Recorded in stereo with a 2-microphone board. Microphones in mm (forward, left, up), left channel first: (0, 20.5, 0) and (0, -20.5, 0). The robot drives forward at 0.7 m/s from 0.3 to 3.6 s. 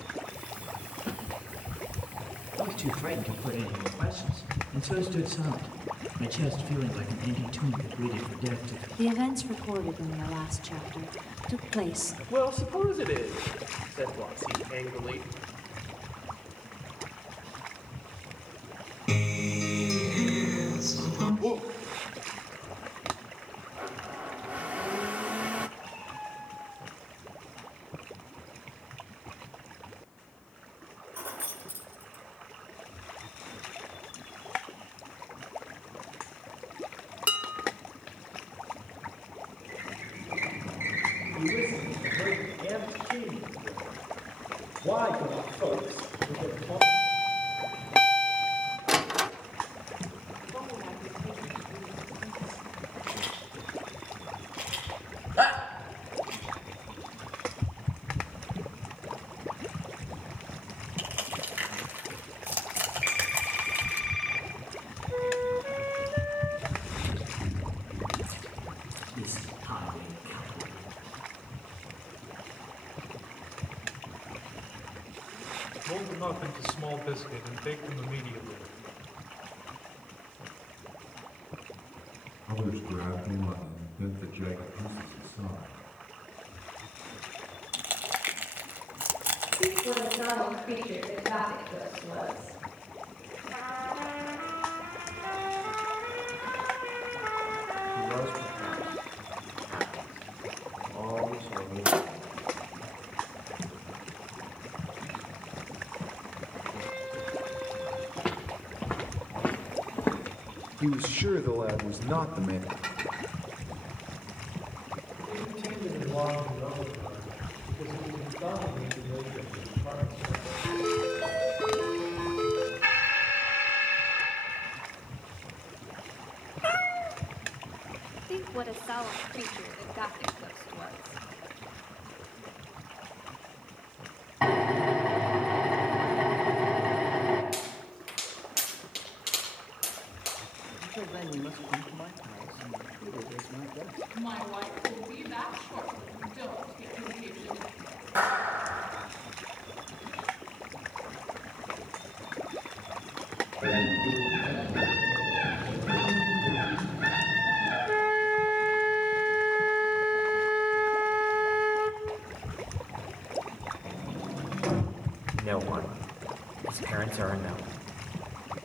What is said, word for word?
I was too frightened to put any more questions, and so I stood silent, my chest feeling like an empty tomb that waited for death to... The events recorded in the last chapter took place... Well, suppose it is, said Flossie angrily. Whoa. Why do our folks with their talk? Roll them up into small biscuit and bake them immediately. Others grabbed the lemon and bent the jagged pieces aside. See what a startled creature the Platypus was. He was perhaps always always. He was sure the lad was not the man. He continued to walk another time because it was inspiring to make it his parts. Think what a solemn creature the Gothic ghost was. Then you must come to my house and treat it as my guest. My wife will be back shortly. Don't get impatient. No one. His parents are unknown.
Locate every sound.
1.1 s a thud: 40° right (ahead or behind), 3 m
2.6 s a man speaking: 30° right (ahead or behind), 3.5 m; by 8.9 s 25° right (ahead or behind), 4.5 m
9.0 s a woman speaking: centre (ahead or behind), 1.0 m
12.3 s a woman speaking: 40° left (ahead or behind), 1.6 m
19.1 s a guitar: 5° right (ahead or behind), 1.2 m
21.4 s a shout: 15° right (ahead or behind), 0.8 m
23.8 s a blender: 35° right (ahead or behind), 0.6 m
25.8 s a cat meowing: 5° right (ahead or behind), 7.5 m
31.1 s keys jangling: 75° right (ahead or behind), 2.5 m
37.3 s dishes clattering: 35° right (ahead or behind), 0.7 m
39.7 s a squeak: 75° right (ahead or behind), 5.5 m
41.4 s a man speaking: 45° right (ahead or behind), 8.5 m
46.2 s a bell: 30° left (ahead or behind), 1.0 m
48.9 s a door slam: 10° right (ahead or behind), 0.5 m
50.4 s a woman speaking: 15° left (ahead or behind), 4 m
53.0 s a camera shutter: 25° right (ahead or behind), 6 m
55.4 s a shout: 65° right (ahead or behind), 2 m
61.0 s crushing: 65° right (ahead or behind), 1.9 m
63.0 s a phone ringing: 5° left (ahead or behind), 0.8 m
65.1 s a flute: 65° right (ahead or behind), 0.7 m
66.8 s chewing: 80° right, 4.5 m
69.2 s a man speaking: 75° right (ahead or behind), 5 m
75.8 s a man speaking: 30° left (ahead or behind), 2.5 m
82.5 s a man speaking: 80° right, 5.5 m
87.7 s crushing: 65° right (ahead or behind), 0.7 m
89.6 s a woman speaking: 20° right (ahead or behind), 10 m
93.5 s a trumpet: 75° right (ahead or behind), 5 m
98.0 s a man speaking: 40° right (ahead or behind), 5 m
101.8 s a door slam: 30° right (ahead or behind), 0.6 m
106.7 s a violin: 20° right (ahead or behind), 9.5 m
108.2 s footsteps: 5° left (ahead or behind), 2 m; by 110.4 s 70° left (ahead or behind), 1.2 m
110.8 s a man speaking: 60° right (ahead or behind), 1.3 m
112.7 s dishes clattering: 25° right (ahead or behind), 2 m
115.2 s a man speaking: centre (ahead or behind), 8.5 m
120.4 s a ringtone: 10° right (ahead or behind), 9 m
122.8 s an alarm: 80° right, 9 m
126.6 s a cat meowing: 50° left (ahead or behind), 0.6 m
128.3 s a woman speaking: 40° left (ahead or behind), 1.0 m
134.4 s a drill: 20° right (ahead or behind), 3.5 m
137.5 s a pop: 5° right (ahead or behind), 5.5 m
140.8 s a man speaking: 55° left (ahead or behind), 1.6 m
144.1 s a woman speaking: 10° left (ahead or behind), 9 m
148.2 s a clap: 65° right (ahead or behind), 2.5 m
153.6 s a scream: 35° right (ahead or behind), 7 m
157.9 s a flute: 35° right (ahead or behind), 1.0 m
163.8 s a sliding door: 30° right (ahead or behind), 9 m
165.3 s a man speaking: 60° right (ahead or behind), 2 m